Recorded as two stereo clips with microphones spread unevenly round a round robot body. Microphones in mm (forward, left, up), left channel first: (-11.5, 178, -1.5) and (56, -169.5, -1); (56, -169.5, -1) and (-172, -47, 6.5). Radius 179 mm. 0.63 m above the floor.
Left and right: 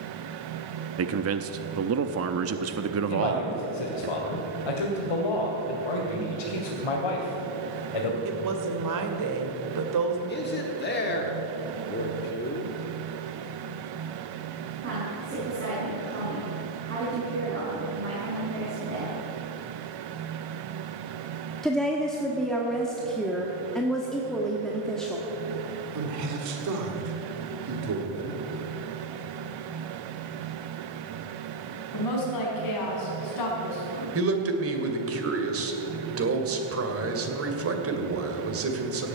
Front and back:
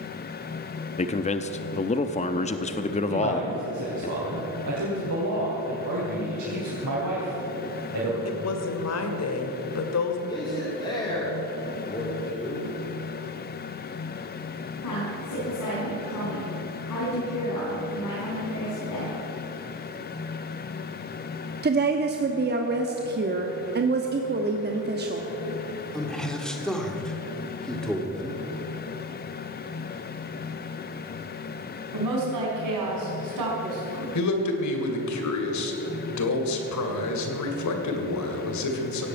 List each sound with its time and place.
1.0 s a man speaking: 75° right, 0.7 m
3.1 s a man speaking: 110° left, 2.5 m
8.2 s a woman speaking: 45° right, 2 m
10.3 s a man speaking: 45° left, 1.9 m
14.8 s a woman speaking: 25° right, 5.5 m
21.6 s a woman speaking: 170° right, 1.1 m
25.9 s a man speaking: 115° right, 1.9 m
31.9 s a woman speaking: 135° left, 4.5 m
34.1 s a man speaking: 25° right, 2 m